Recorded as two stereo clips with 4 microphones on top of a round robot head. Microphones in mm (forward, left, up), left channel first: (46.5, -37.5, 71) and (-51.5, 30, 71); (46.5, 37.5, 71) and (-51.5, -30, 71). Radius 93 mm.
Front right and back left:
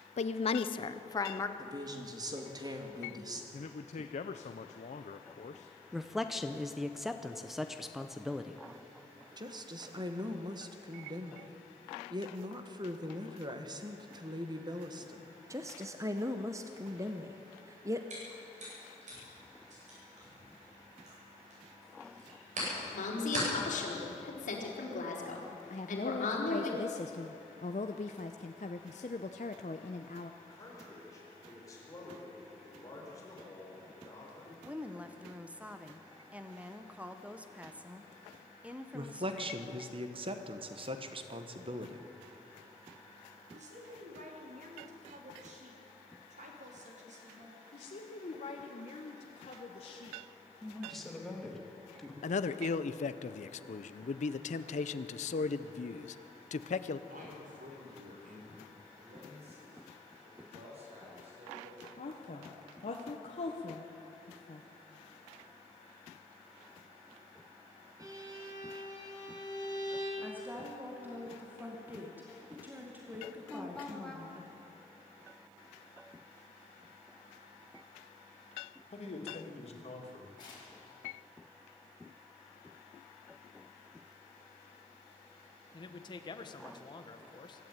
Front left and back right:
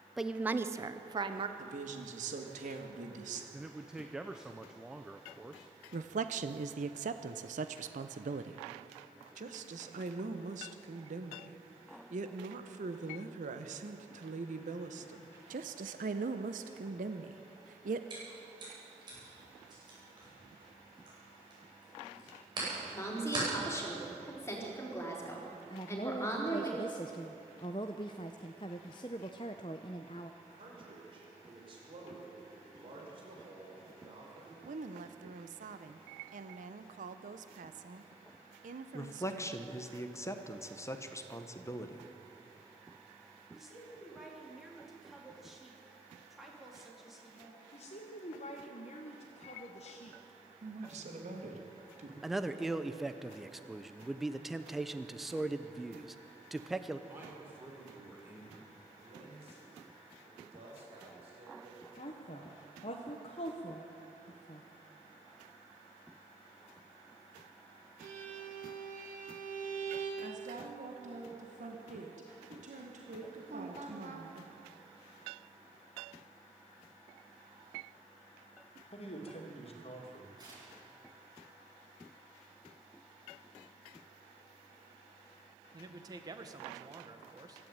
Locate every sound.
0.2 s a woman speaking: 55° right, 0.8 m; by 1.5 s 100° right, 1.2 m
1.6 s a woman speaking: 155° right, 2.0 m
3.5 s a man speaking: 60° right, 0.7 m
5.9 s a man speaking: 125° right, 0.7 m
9.4 s a woman speaking: 160° right, 1.4 m
15.5 s a woman speaking: 150° right, 0.8 m
18.1 s chewing: 165° left, 9.5 m
22.9 s a woman speaking: 35° right, 4 m
25.7 s a woman speaking: 10° right, 0.5 m
30.4 s a man speaking: 95° right, 5.5 m
34.6 s a woman speaking: 135° right, 1.0 m
38.9 s a man speaking: 100° left, 1.3 m
43.5 s a woman speaking: 130° left, 3.5 m
47.7 s a woman speaking: straight ahead, 1.5 m
50.6 s a man speaking: 120° right, 3 m
52.2 s a man speaking: 55° right, 0.7 m
57.1 s a man speaking: 145° left, 4.5 m
59.0 s a man speaking: straight behind, 7 m
62.0 s a woman speaking: 5° right, 1.4 m
68.0 s a violin: 150° right, 4 m
70.2 s a woman speaking: 140° right, 2 m
73.5 s a woman speaking: 115° right, 3 m
78.9 s a man speaking: straight ahead, 3 m
80.4 s tearing paper: 90° right, 7.5 m
85.7 s a man speaking: 85° right, 1.5 m